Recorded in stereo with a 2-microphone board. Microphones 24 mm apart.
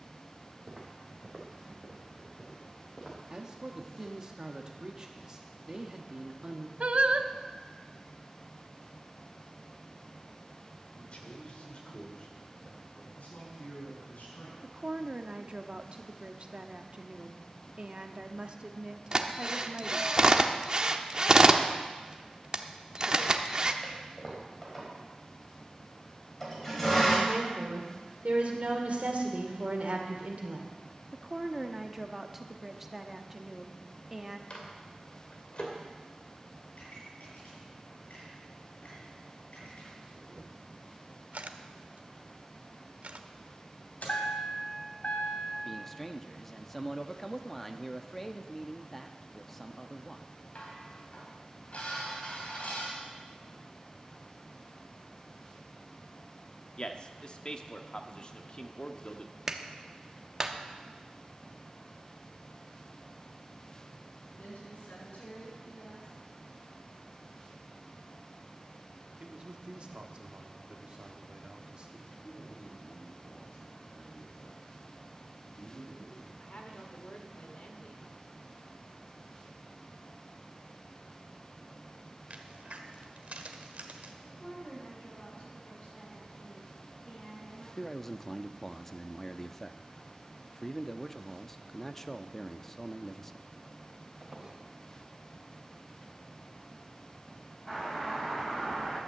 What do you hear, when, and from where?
0.7 s footsteps: 20° right (ahead or behind), 3.5 m; by 3.2 s centre (ahead or behind), 4.5 m
3.3 s a man speaking: 25° right (ahead or behind), 1.0 m
6.8 s singing: 65° right (ahead or behind), 0.7 m
11.0 s a man speaking: 45° left (ahead or behind), 2.5 m
13.1 s a man speaking: 70° left (ahead or behind), 5.5 m
14.6 s a woman speaking: 40° right (ahead or behind), 0.9 m
19.1 s a drill: 30° right (ahead or behind), 0.8 m
23.8 s a toilet flushing: 10° left (ahead or behind), 4 m
27.3 s a woman speaking: 65° right (ahead or behind), 2.5 m
31.1 s a woman speaking: 10° right (ahead or behind), 0.9 m
34.5 s a microwave: 45° left (ahead or behind), 2 m
36.7 s a pop: 90° left, 7 m
40.1 s a camera shutter: 70° right (ahead or behind), 0.8 m
44.0 s a chime: 80° left, 3 m
45.6 s a man speaking: 10° left (ahead or behind), 0.6 m
50.5 s dishes clattering: 60° left (ahead or behind), 3 m
56.8 s a man speaking: 40° left (ahead or behind), 0.9 m
59.5 s a clap: 20° right (ahead or behind), 0.9 m
64.4 s a woman speaking: 70° left (ahead or behind), 6.5 m
69.2 s a man speaking: 45° right (ahead or behind), 1.3 m
72.2 s a man speaking: 75° left (ahead or behind), 7 m
76.4 s a woman speaking: 55° left (ahead or behind), 2 m
82.3 s a crack: 65° right (ahead or behind), 1.3 m
84.2 s a woman speaking: 55° left (ahead or behind), 7.5 m
87.8 s a man speaking: 15° left (ahead or behind), 0.5 m
94.2 s a squeak: 30° right (ahead or behind), 2.5 m
97.7 s a doorbell: 20° left (ahead or behind), 6 m